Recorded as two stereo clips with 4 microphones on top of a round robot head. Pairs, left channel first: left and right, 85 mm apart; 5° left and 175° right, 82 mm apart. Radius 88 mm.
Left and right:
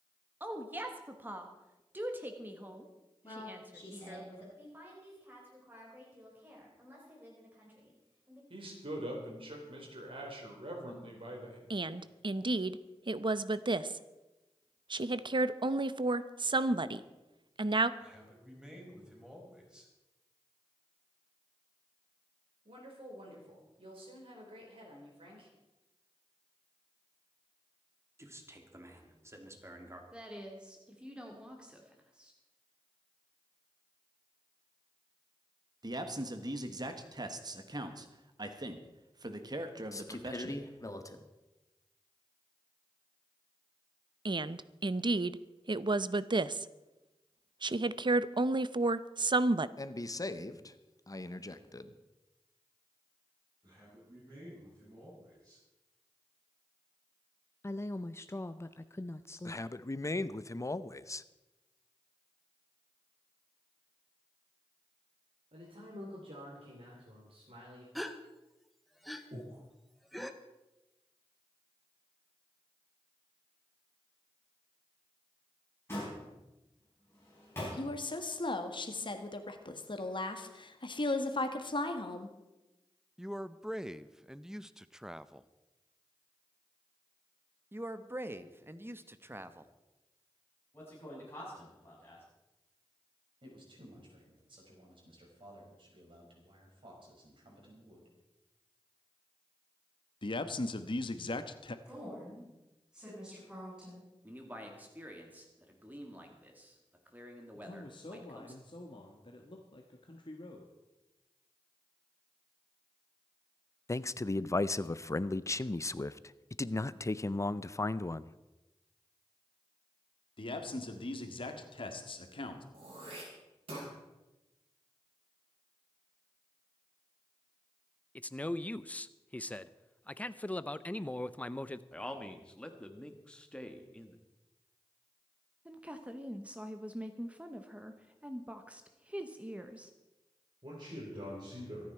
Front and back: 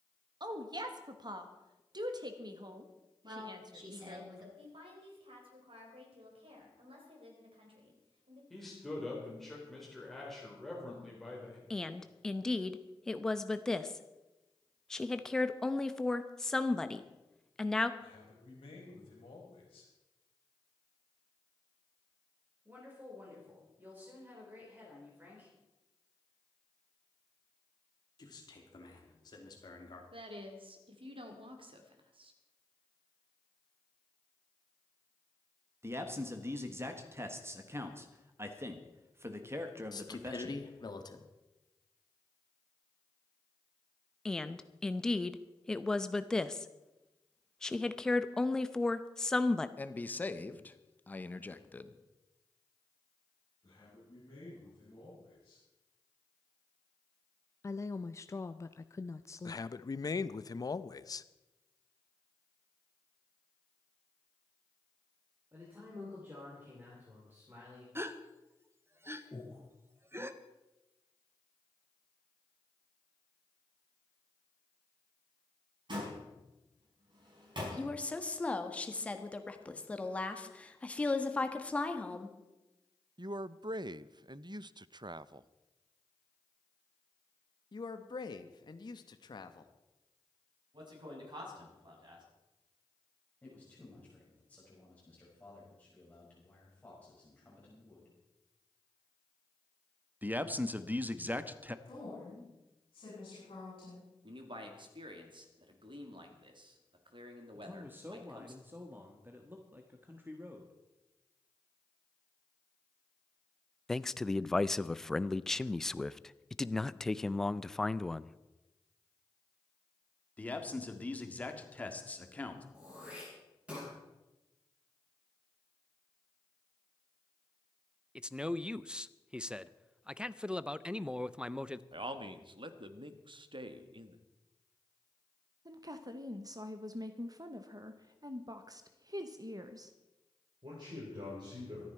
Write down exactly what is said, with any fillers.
Oh, yes, Papa. Do take me home, she Well, answered she said, eagerly. we find these cats require a great deal of care unless they live in the country. And the He stood up and shook Mister Asher reverently by the hand. And, indeed, it was but this. She had cared only for somebody, and now habit remained with him always. Wonderful, wonderful. You'll soon have a great head on you, Frank. Deuce take the man, said Miss Berengar. That is, if you don't walk so fast. The absence of these exact tests accounts, I think, for the character of the stupidity relative. And, indeed, it was but this. She had cared only for somebody. And be saved, I interjected. The habit remained with him always. I lay on my straw, but I could not sleep. The habit remained with him always. By the time Uncle John came out to him, smiling... You are so slow, she said with a reckless little laugh. I feel as if I could fly home. You are brave and used to travel. You are brave and used to travel. What's it going to cost him? Clout asked. It was too much for him that such a one as Mister Fothergill should be allowed to wire foxes in Trumpeton Wood. The absence of these exact te- Thorn, said Mister Tarleton. We knew by experience that a gleam like this, a clearing in the weather, the was so wide come... and so long that it looked like a country road. Thanks to the advice of a friendly chimney swift, it did not take him long to find one. The absence of these exact tests account. It's no use, he said. I can't fiddle about any more with my motive. By all means, let the minx stay in. Then Catherine saw he was making fun of her and boxed his ears. What she had done seemed a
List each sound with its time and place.
0.4 s a woman speaking: 155° right, 1.7 m
3.2 s a woman speaking: 150° left, 7.5 m
4.5 s a woman speaking: 160° right, 4 m
8.5 s a man speaking: 85° right, 4 m
11.7 s a woman speaking: 80° right, 0.8 m
18.0 s a man speaking: 10° right, 4.5 m
22.6 s a woman speaking: 105° right, 4.5 m
28.2 s a man speaking: 35° right, 2.5 m
30.1 s a woman speaking: 170° right, 2.5 m
35.8 s a man speaking: 120° right, 1.5 m
39.9 s a man speaking: 40° left, 1.7 m
44.2 s a woman speaking: 80° right, 0.6 m
49.8 s a man speaking: 65° left, 1.0 m
53.6 s a man speaking: 50° right, 8 m
57.6 s a woman speaking: 40° left, 0.6 m
59.5 s a man speaking: 40° left, 0.7 m
65.5 s a man speaking: 105° right, 3 m
68.0 s a gasp: straight behind, 1.0 m
69.3 s breathing: 70° right, 7 m
75.9 s a door slam: 155° left, 5.5 m
77.8 s a woman speaking: 80° left, 1.8 m
83.2 s a man speaking: 175° right, 0.5 m
87.7 s a man speaking: 30° right, 1.0 m
90.7 s a man speaking: 155° left, 6 m
93.4 s a man speaking: 70° right, 5.5 m
100.2 s a man speaking: 115° left, 1.0 m
101.8 s a woman speaking: 15° right, 9.5 m
104.2 s a man speaking: 160° right, 2.5 m
107.5 s a man speaking: 120° left, 1.4 m
113.9 s a man speaking: 85° left, 0.6 m
120.4 s a man speaking: 75° left, 1.9 m
122.7 s throat clearing: 95° right, 6 m
128.2 s a man speaking: 125° left, 0.6 m
131.9 s a man speaking: 170° left, 1.2 m
135.7 s a woman speaking: 160° right, 1.0 m
140.6 s a man speaking: 135° right, 3 m